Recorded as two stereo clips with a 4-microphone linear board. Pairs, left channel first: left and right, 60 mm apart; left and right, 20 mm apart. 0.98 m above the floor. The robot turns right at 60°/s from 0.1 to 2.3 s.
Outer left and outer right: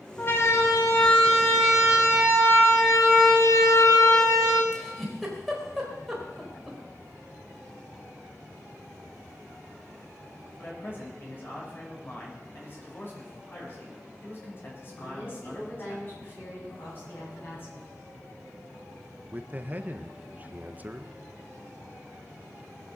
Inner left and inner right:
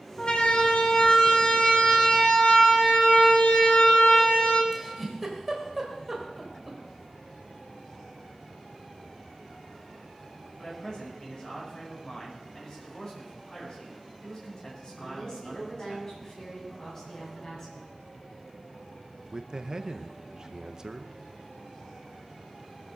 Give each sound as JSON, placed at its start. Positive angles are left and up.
{"t": 0.2, "sound": "a siren", "side_deg": 40, "distance_m": 2.5}
{"t": 4.7, "sound": "a giggle", "side_deg": 0, "distance_m": 3.0}
{"t": 10.6, "sound": "a man speaking", "side_deg": 35, "distance_m": 6.0}
{"t": 15.0, "sound": "a woman speaking", "side_deg": 35, "distance_m": 8.0}
{"t": 19.3, "sound": "a man speaking", "side_deg": -30, "distance_m": 0.7}